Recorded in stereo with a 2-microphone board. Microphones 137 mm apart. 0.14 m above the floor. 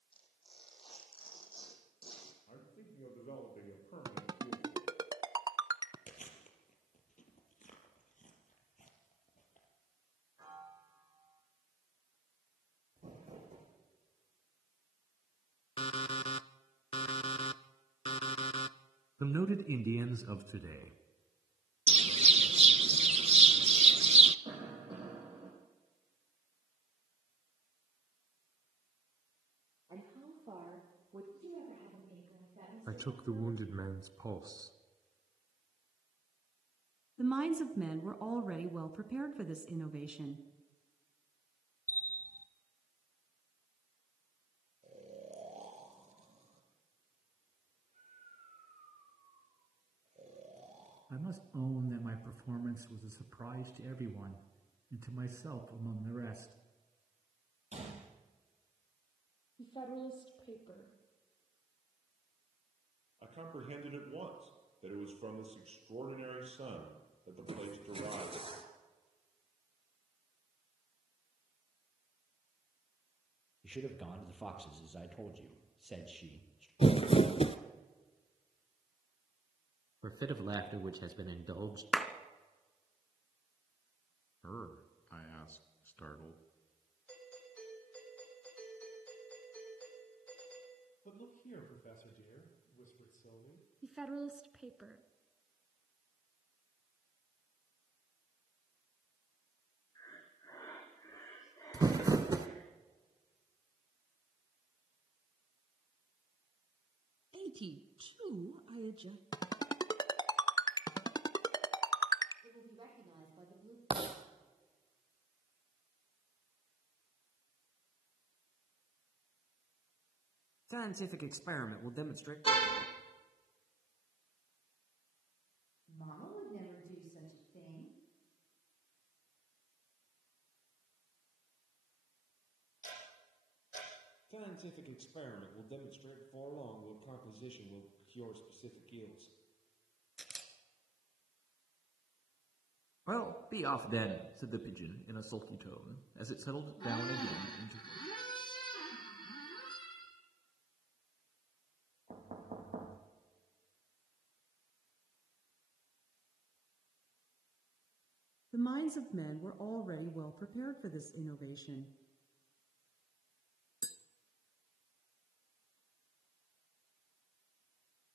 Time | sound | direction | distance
0.1 | tearing paper | 40° left (ahead or behind) | 3 m
2.5 | a man speaking | 70° left (ahead or behind) | 7.5 m
4.0 | a ringtone | 30° right (ahead or behind) | 0.6 m
6.1 | chewing | 70° left (ahead or behind) | 3.5 m
10.4 | a piano | 30° right (ahead or behind) | 6 m
13.0 | crumpling | 65° right (ahead or behind) | 8.5 m
15.8 | an alarm clock | 45° left (ahead or behind) | 0.6 m
19.2 | a man speaking | 20° right (ahead or behind) | 1.4 m
21.9 | a bird | 55° right (ahead or behind) | 0.6 m
24.4 | a cough | 45° right (ahead or behind) | 6 m
29.9 | a woman speaking | 35° right (ahead or behind) | 4.5 m
31.3 | a woman speaking | 60° right (ahead or behind) | 10 m
32.9 | a man speaking | 30° right (ahead or behind) | 1.4 m
37.2 | a woman speaking | 5° right (ahead or behind) | 1.6 m
41.9 | a bell | 20° left (ahead or behind) | 0.8 m
44.8 | snoring | 60° right (ahead or behind) | 3 m
51.1 | a man speaking | 20° right (ahead or behind) | 1.8 m
57.7 | a gunshot | 55° right (ahead or behind) | 5 m
59.6 | a woman speaking | 35° left (ahead or behind) | 4 m
63.2 | a man speaking | 50° right (ahead or behind) | 4.5 m
67.4 | crushing | 45° right (ahead or behind) | 3 m
73.6 | a man speaking | centre (ahead or behind) | 3.5 m
76.8 | crumpling | 45° left (ahead or behind) | 1.1 m
80.0 | a man speaking | 30° right (ahead or behind) | 1.5 m
81.9 | a clap | centre (ahead or behind) | 1.3 m
84.4 | a man speaking | 15° left (ahead or behind) | 1.7 m
87.1 | a doorbell | 10° left (ahead or behind) | 8.5 m
91.0 | a man speaking | 75° left (ahead or behind) | 5 m
93.8 | a woman speaking | 5° right (ahead or behind) | 1.4 m
100.0 | breathing | 25° left (ahead or behind) | 3 m
101.7 | crumpling | 25° right (ahead or behind) | 1.5 m
107.3 | a woman speaking | 40° right (ahead or behind) | 1.4 m
109.3 | a ringtone | 30° left (ahead or behind) | 0.5 m
112.4 | a woman speaking | 40° right (ahead or behind) | 7.5 m
113.9 | writing | 40° right (ahead or behind) | 3 m
120.7 | a man speaking | 20° left (ahead or behind) | 1.1 m
122.5 | a car horn | 45° left (ahead or behind) | 3.5 m
125.9 | a woman speaking | 75° left (ahead or behind) | 7.5 m
132.8 | ticking | 75° left (ahead or behind) | 7.5 m
134.3 | a man speaking | 45° left (ahead or behind) | 3.5 m
140.2 | a camera shutter | centre (ahead or behind) | 2 m
143.1 | a man speaking | 25° left (ahead or behind) | 1.6 m
146.8 | a squeak | 35° left (ahead or behind) | 2.5 m
152.1 | knocking | 65° right (ahead or behind) | 4 m
158.5 | a woman speaking | 30° left (ahead or behind) | 1.6 m
163.8 | tapping | 30° left (ahead or behind) | 0.9 m